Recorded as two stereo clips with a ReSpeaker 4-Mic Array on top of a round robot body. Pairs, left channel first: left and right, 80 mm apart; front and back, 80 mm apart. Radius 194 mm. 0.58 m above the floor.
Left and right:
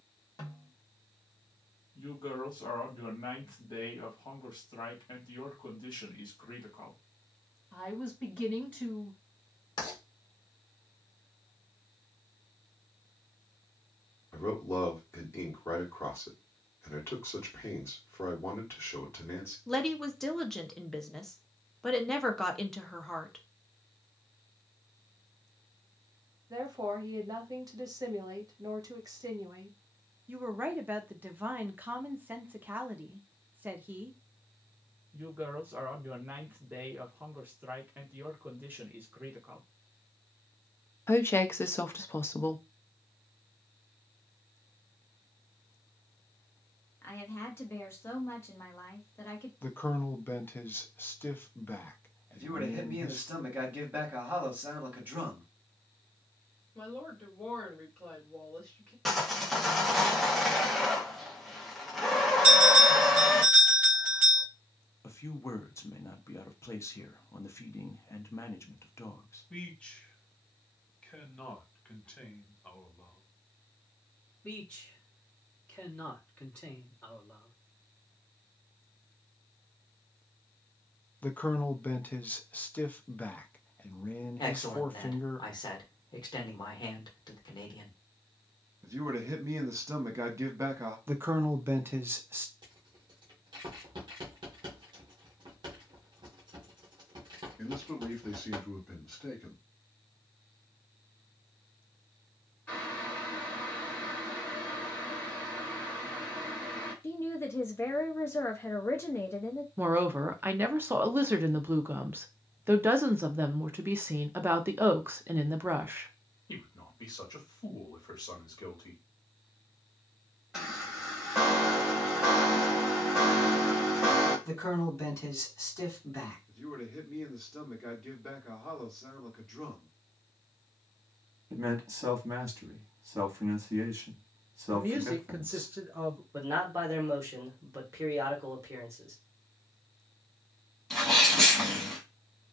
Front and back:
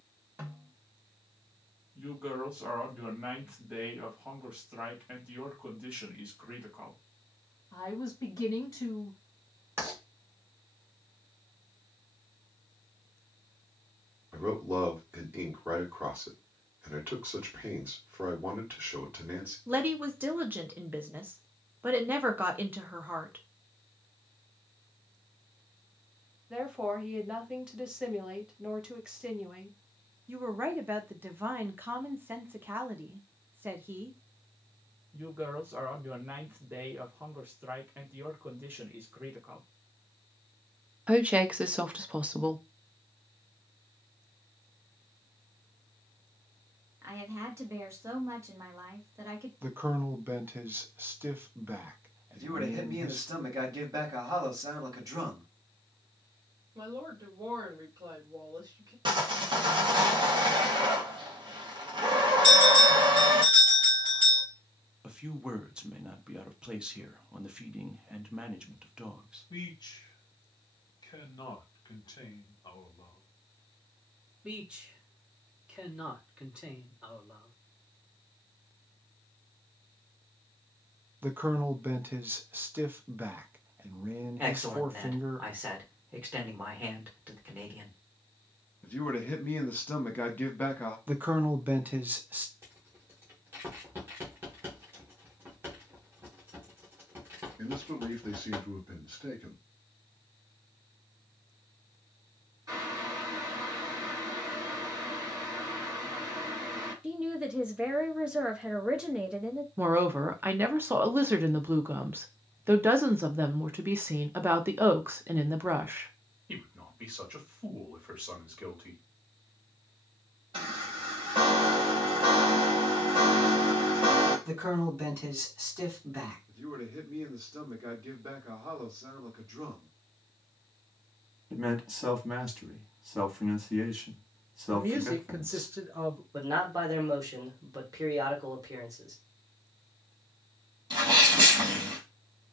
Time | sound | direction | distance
0.4 | a snare drum | 120° left | 1.3 m
1.9 | a woman speaking | 105° left | 1.5 m
7.7 | a woman speaking | 20° left | 1.2 m
9.8 | writing | 120° left | 1.2 m
14.3 | a man speaking | 125° left | 1.5 m
19.7 | a woman speaking | 170° left | 0.7 m
26.5 | a woman speaking | 100° right | 1.0 m
30.3 | a woman speaking | 135° right | 0.7 m
35.1 | a woman speaking | 140° right | 0.9 m
41.1 | a woman speaking | 120° left | 0.6 m
47.0 | a woman speaking | 140° left | 1.0 m
49.6 | a man speaking | 135° left | 0.7 m
52.3 | a man speaking | 155° right | 1.5 m
56.8 | a woman speaking | 165° left | 1.6 m
59.0 | sawing | straight behind | 0.7 m
62.4 | a bell | 170° right | 1.3 m
65.0 | a man speaking | 110° left | 0.7 m
69.5 | a man speaking | 15° left | 1.0 m
74.4 | a man speaking | 125° left | 1.3 m
81.2 | a man speaking | 140° left | 0.6 m
84.4 | a man speaking | 110° left | 1.2 m
88.8 | a man speaking | 60° right | 0.9 m
91.1 | a man speaking | 130° right | 0.6 m
92.6 | a rattle | 115° right | 0.5 m
97.6 | a man speaking | 175° left | 1.9 m
102.7 | boiling | 155° left | 1.6 m
107.0 | a woman speaking | 110° left | 0.6 m
109.8 | a woman speaking | 135° right | 0.6 m
116.5 | a man speaking | 110° left | 1.5 m
120.5 | a chime | 175° right | 1.0 m
124.5 | a man speaking | 130° left | 1.7 m
126.5 | a man speaking | 175° left | 1.6 m
131.5 | a man speaking | 105° right | 1.4 m
134.7 | a woman speaking | 140° right | 0.9 m
136.3 | a man speaking | 140° right | 1.2 m
140.9 | a sneeze | 175° left | 1.8 m